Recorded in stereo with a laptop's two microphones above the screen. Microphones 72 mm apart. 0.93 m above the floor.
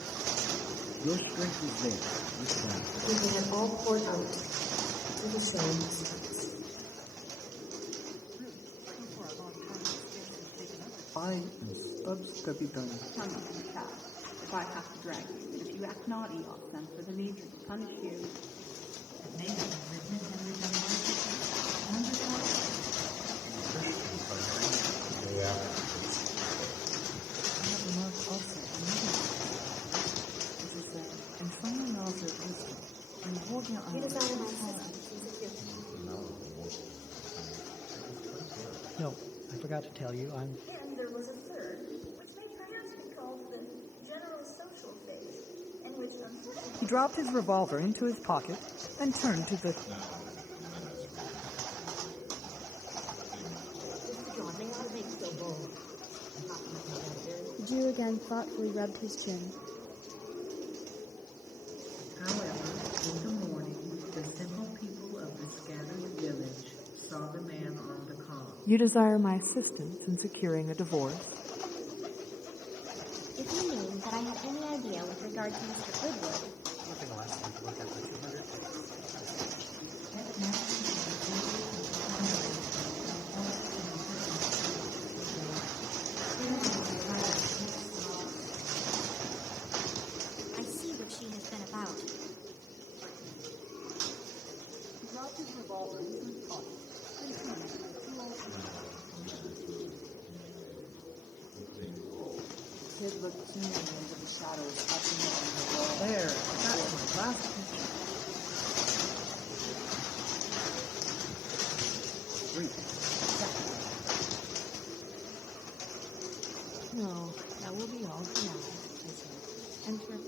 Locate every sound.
1.0 s a man speaking: 30° left (ahead or behind), 1.4 m
3.0 s a woman speaking: 60° left (ahead or behind), 3.5 m
8.3 s a woman speaking: 30° right (ahead or behind), 2.5 m
11.2 s a man speaking: 45° left (ahead or behind), 1.8 m
13.2 s a woman speaking: 25° left (ahead or behind), 1.3 m
19.2 s a woman speaking: 30° left (ahead or behind), 7.5 m
23.4 s a man speaking: 45° right (ahead or behind), 5 m
27.6 s a woman speaking: 30° right (ahead or behind), 1.5 m
33.9 s a woman speaking: 30° right (ahead or behind), 2.5 m
35.6 s a man speaking: 30° left (ahead or behind), 4 m
39.0 s a man speaking: 15° left (ahead or behind), 0.7 m
40.7 s a woman speaking: 40° left (ahead or behind), 5 m
46.8 s a man speaking: 35° left (ahead or behind), 0.6 m
49.9 s a man speaking: 5° right (ahead or behind), 9.5 m
54.1 s a woman speaking: 10° left (ahead or behind), 2.5 m
57.6 s a woman speaking: 55° left (ahead or behind), 0.5 m
62.2 s a woman speaking: 25° left (ahead or behind), 9 m
68.7 s a woman speaking: 25° left (ahead or behind), 0.8 m
73.4 s a woman speaking: 15° left (ahead or behind), 1.5 m
76.8 s a man speaking: 35° left (ahead or behind), 2.5 m
80.1 s a woman speaking: 55° left (ahead or behind), 6.5 m
86.4 s a woman speaking: centre (ahead or behind), 9.5 m
90.5 s a woman speaking: 5° left (ahead or behind), 1.2 m
95.0 s a man speaking: 50° right (ahead or behind), 2.5 m
98.4 s a man speaking: 85° left, 9.5 m
102.8 s a woman speaking: 70° left (ahead or behind), 2 m
106.0 s a woman speaking: 25° left (ahead or behind), 1.1 m
112.4 s a man speaking: 45° right (ahead or behind), 1.6 m
116.9 s a woman speaking: 10° left (ahead or behind), 0.9 m